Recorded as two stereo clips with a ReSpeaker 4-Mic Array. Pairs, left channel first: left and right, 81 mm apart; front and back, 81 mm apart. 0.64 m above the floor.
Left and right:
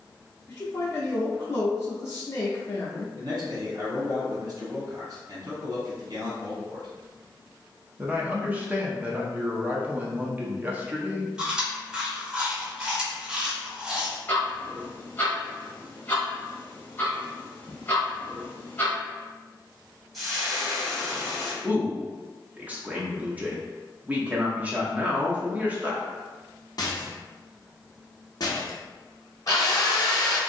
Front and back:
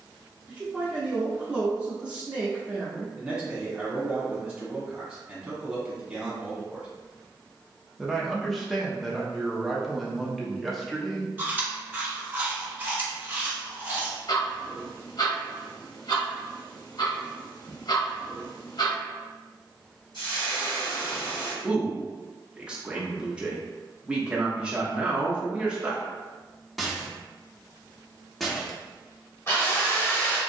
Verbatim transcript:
Did you find any old clothes of the snake family? The next day, I rode out with Mister Wilcox and took a look at the gallant Moldavort. Did I understand that on your arrival in London yesterday, "Ooh!" exclaimed the Blue Jay. "We cannot be shot now, for we are stuck."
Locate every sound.
0.5 s a man speaking: 110° left, 0.7 m
3.2 s a man speaking: 100° right, 1.7 m
8.0 s a man speaking: 85° right, 0.6 m
11.4 s chewing: 155° right, 0.9 m
14.3 s ticking: 25° left, 1.0 m
20.1 s frying: straight ahead, 1.6 m
21.6 s a man speaking: 120° right, 0.6 m
26.8 s a rattle: 85° left, 0.6 m
29.5 s a drill: 50° left, 1.1 m